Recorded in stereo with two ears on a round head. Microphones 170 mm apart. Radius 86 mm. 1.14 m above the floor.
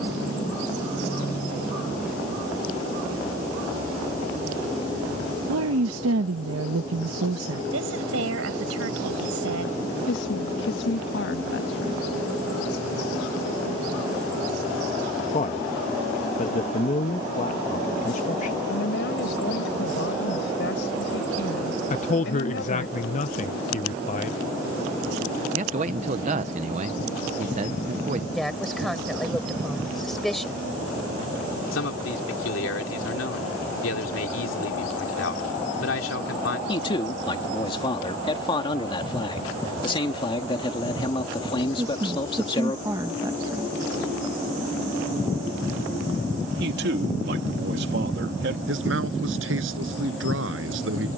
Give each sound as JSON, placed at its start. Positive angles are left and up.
{"t": 5.5, "sound": "a woman speaking", "side_deg": -80}
{"t": 7.7, "sound": "a woman speaking", "side_deg": -80}
{"t": 10.1, "sound": "a woman speaking", "side_deg": 65}
{"t": 15.3, "sound": "a man speaking", "side_deg": 40}
{"t": 18.7, "sound": "a woman speaking", "side_deg": 65}
{"t": 21.9, "sound": "a man speaking", "side_deg": 40}
{"t": 25.5, "sound": "a man speaking", "side_deg": -40}
{"t": 28.4, "sound": "a woman speaking", "side_deg": 0}
{"t": 31.7, "sound": "a man speaking", "side_deg": 75}
{"t": 36.7, "sound": "a man speaking", "side_deg": 25}
{"t": 41.8, "sound": "a woman speaking", "side_deg": -20}
{"t": 46.6, "sound": "a man speaking", "side_deg": -55}
{"t": 48.7, "sound": "a man speaking", "side_deg": -70}